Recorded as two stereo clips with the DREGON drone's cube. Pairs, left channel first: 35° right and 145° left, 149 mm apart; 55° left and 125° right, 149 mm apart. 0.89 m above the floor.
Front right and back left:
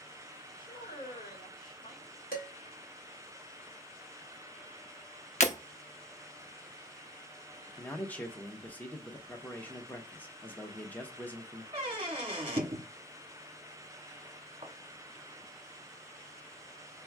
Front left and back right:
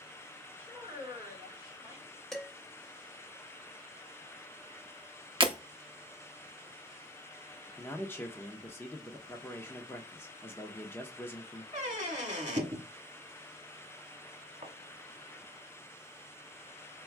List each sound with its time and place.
0.6 s a woman speaking: 50° right, 1.9 m
2.3 s dishes clattering: 30° right, 1.4 m
5.4 s breaking glass: 70° right, 0.7 m
7.8 s a man speaking: 20° left, 0.7 m
11.7 s a squeak: 160° right, 0.8 m